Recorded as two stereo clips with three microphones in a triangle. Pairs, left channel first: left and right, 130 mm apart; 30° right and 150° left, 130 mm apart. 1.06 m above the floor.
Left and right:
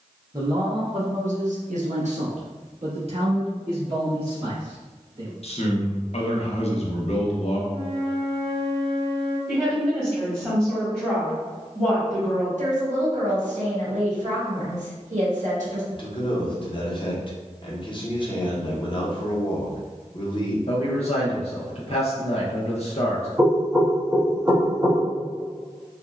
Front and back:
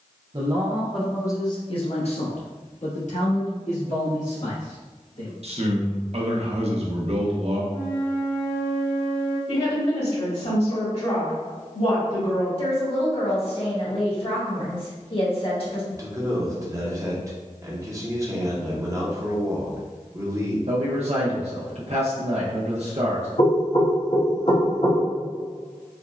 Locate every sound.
0.3 s a man speaking: 155° right, 0.6 m; by 5.3 s 45° right, 2.5 m
5.4 s a man speaking: 120° left, 0.7 m
7.7 s a flute: 90° right, 1.4 m
9.5 s a woman speaking: 20° right, 1.3 m
12.6 s a woman speaking: 70° right, 1.4 m
15.9 s a man speaking: 100° left, 0.8 m
20.7 s a man speaking: 120° left, 0.5 m
23.4 s knocking: 20° right, 1.6 m